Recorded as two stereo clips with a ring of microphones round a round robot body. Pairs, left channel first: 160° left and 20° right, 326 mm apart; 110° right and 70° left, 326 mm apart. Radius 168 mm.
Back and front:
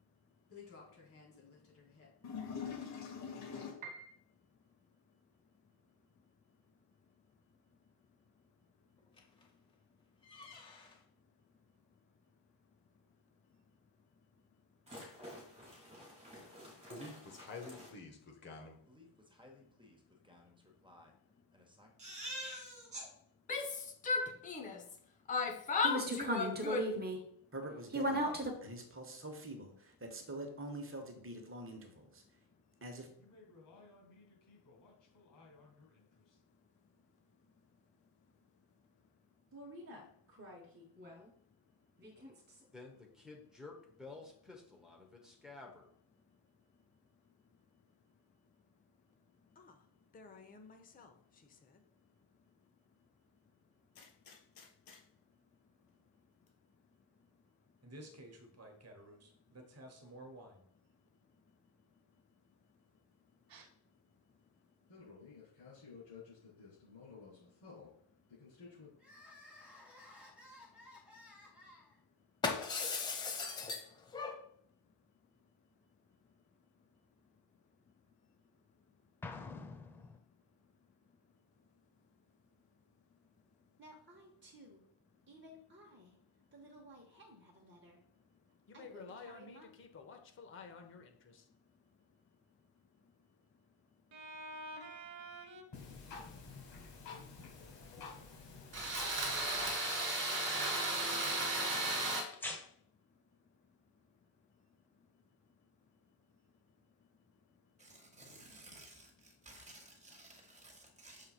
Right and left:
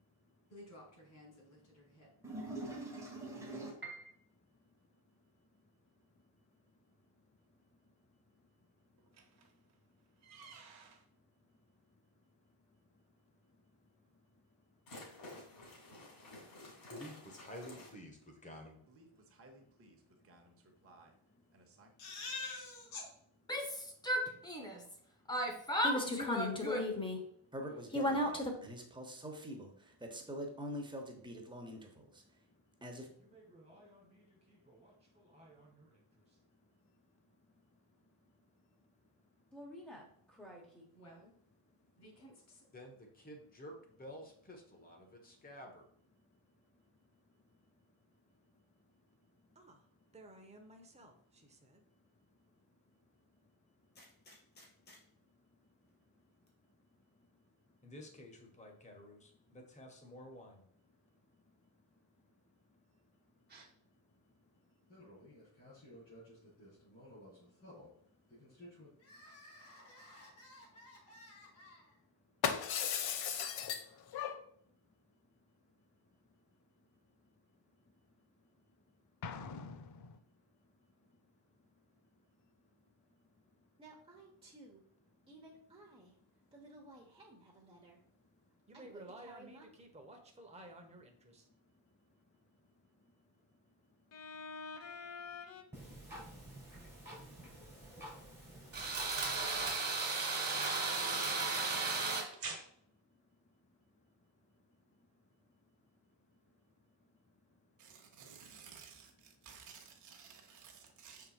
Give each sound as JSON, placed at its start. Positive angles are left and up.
{"t": 0.5, "sound": "a woman speaking", "azimuth_deg": -155, "distance_m": 3.5}
{"t": 2.2, "sound": "a splash", "azimuth_deg": 145, "distance_m": 1.7}
{"t": 3.8, "sound": "a piano", "azimuth_deg": 10, "distance_m": 1.1}
{"t": 9.0, "sound": "a squeak", "azimuth_deg": 85, "distance_m": 1.1}
{"t": 14.9, "sound": "a rattle", "azimuth_deg": -95, "distance_m": 2.5}
{"t": 16.9, "sound": "a man speaking", "azimuth_deg": -170, "distance_m": 1.4}
{"t": 18.9, "sound": "a man speaking", "azimuth_deg": 45, "distance_m": 1.1}
{"t": 22.0, "sound": "a baby crying", "azimuth_deg": -90, "distance_m": 2.0}
{"t": 23.5, "sound": "a shout", "azimuth_deg": -175, "distance_m": 1.1}
{"t": 25.8, "sound": "a woman speaking", "azimuth_deg": -50, "distance_m": 1.2}
{"t": 27.5, "sound": "a man speaking", "azimuth_deg": 0, "distance_m": 1.1}
{"t": 33.2, "sound": "a man speaking", "azimuth_deg": 135, "distance_m": 3.0}
{"t": 39.5, "sound": "a woman speaking", "azimuth_deg": -30, "distance_m": 1.1}
{"t": 41.0, "sound": "a woman speaking", "azimuth_deg": -80, "distance_m": 2.5}
{"t": 42.7, "sound": "a man speaking", "azimuth_deg": -110, "distance_m": 1.2}
{"t": 49.5, "sound": "a woman speaking", "azimuth_deg": 120, "distance_m": 1.0}
{"t": 54.0, "sound": "a gunshot", "azimuth_deg": -175, "distance_m": 1.9}
{"t": 57.8, "sound": "a man speaking", "azimuth_deg": -50, "distance_m": 1.2}
{"t": 63.5, "sound": "a gasp", "azimuth_deg": 5, "distance_m": 0.9}
{"t": 64.9, "sound": "a man speaking", "azimuth_deg": -175, "distance_m": 4.0}
{"t": 69.0, "sound": "crying", "azimuth_deg": -110, "distance_m": 1.9}
{"t": 72.4, "sound": "breaking glass", "azimuth_deg": -125, "distance_m": 0.7}
{"t": 79.2, "sound": "an explosion", "azimuth_deg": -120, "distance_m": 0.6}
{"t": 83.8, "sound": "a woman speaking", "azimuth_deg": 5, "distance_m": 1.0}
{"t": 88.7, "sound": "a man speaking", "azimuth_deg": 130, "distance_m": 1.0}
{"t": 94.1, "sound": "a violin", "azimuth_deg": -65, "distance_m": 0.6}
{"t": 95.7, "sound": "ticking", "azimuth_deg": 150, "distance_m": 3.5}
{"t": 98.7, "sound": "sawing", "azimuth_deg": 20, "distance_m": 2.0}
{"t": 102.3, "sound": "tearing paper", "azimuth_deg": 75, "distance_m": 1.7}
{"t": 107.8, "sound": "tearing paper", "azimuth_deg": 45, "distance_m": 1.1}